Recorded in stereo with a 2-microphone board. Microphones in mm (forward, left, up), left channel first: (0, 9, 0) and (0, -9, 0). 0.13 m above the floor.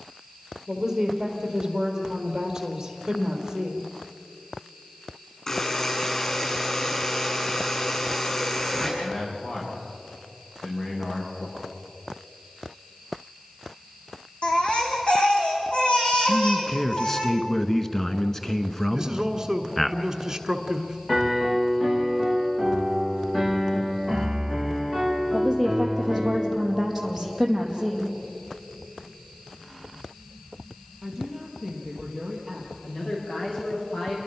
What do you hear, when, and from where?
0.7 s a woman speaking: 25° right (ahead or behind), 4 m
5.5 s a buzzer: 30° left (ahead or behind), 6.5 m
9.0 s a man speaking: 60° left (ahead or behind), 8.5 m
14.4 s a baby crying: 70° left (ahead or behind), 4 m
16.3 s a man speaking: 25° left (ahead or behind), 1.2 m
18.9 s a man speaking: 20° right (ahead or behind), 1.4 m
21.1 s a piano: 10° left (ahead or behind), 5.5 m
25.3 s a woman speaking: 5° left (ahead or behind), 4 m
31.0 s a woman speaking: 5° left (ahead or behind), 4 m
32.8 s a woman speaking: 80° left, 8.5 m